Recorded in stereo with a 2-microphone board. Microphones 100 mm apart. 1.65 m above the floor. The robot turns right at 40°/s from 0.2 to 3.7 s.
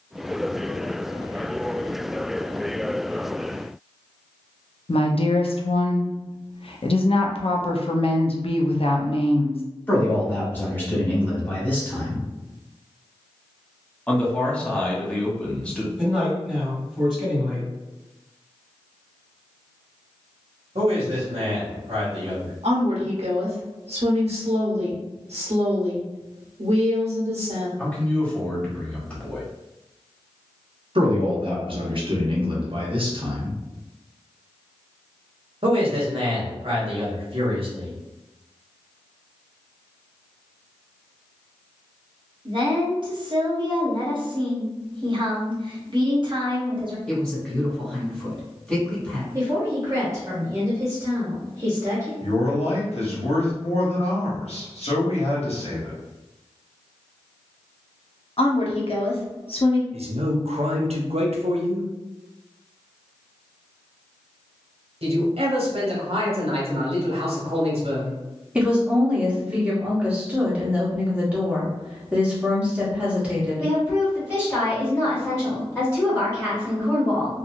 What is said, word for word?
My dearest one, it is not proper for men to be without names. Surely all that was understood in England by this time. On the far side of the open stood. Good night now, for it's getting late. Who is this man? Cried the other. Onward he goeth, swimming slowly, slowly, wheels and descents. How can you afford to bring up the boy? Surely all that was understood in England by this time. Who is this man? Cried the other furiously. Then to Sylvia let us sing, he hummed, beating time with his... It was a beautiful hindfoot, thickly packed. Before he crept from the end of his tunnel, he stuck his... Your life is worth more than ours, so we had to save it. Onward he goeth, swimming... Is no crime too great for you? Did you ever spend a quieter night in our little house of Coningsburgh? It was only as the figure of Uncas stood in the opening of the door that his firm step hesitated. We have proved that fish dye is not essential, as two of our cats in Cornwall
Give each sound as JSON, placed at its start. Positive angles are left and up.
{"t": 4.9, "sound": "a woman speaking", "side_deg": 60, "distance_m": 0.6}
{"t": 9.9, "sound": "a man speaking", "side_deg": 20, "distance_m": 1.4}
{"t": 14.1, "sound": "a man speaking", "side_deg": 10, "distance_m": 0.8}
{"t": 16.0, "sound": "a man speaking", "side_deg": 5, "distance_m": 1.6}
{"t": 20.8, "sound": "a man speaking", "side_deg": -65, "distance_m": 1.3}
{"t": 22.6, "sound": "a woman speaking", "side_deg": -75, "distance_m": 1.1}
{"t": 27.8, "sound": "a man speaking", "side_deg": 10, "distance_m": 1.2}
{"t": 30.9, "sound": "a man speaking", "side_deg": -55, "distance_m": 1.0}
{"t": 35.6, "sound": "a man speaking", "side_deg": -60, "distance_m": 1.1}
{"t": 42.5, "sound": "a woman speaking", "side_deg": -45, "distance_m": 1.0}
{"t": 47.1, "sound": "a woman speaking", "side_deg": 0, "distance_m": 1.6}
{"t": 49.3, "sound": "a woman speaking", "side_deg": -25, "distance_m": 1.1}
{"t": 52.2, "sound": "a man speaking", "side_deg": 70, "distance_m": 1.3}
{"t": 58.4, "sound": "a woman speaking", "side_deg": 60, "distance_m": 0.8}
{"t": 59.9, "sound": "a man speaking", "side_deg": -75, "distance_m": 0.7}
{"t": 65.0, "sound": "a man speaking", "side_deg": -65, "distance_m": 1.2}
{"t": 68.5, "sound": "a woman speaking", "side_deg": -10, "distance_m": 1.1}
{"t": 73.6, "sound": "a woman speaking", "side_deg": 25, "distance_m": 1.4}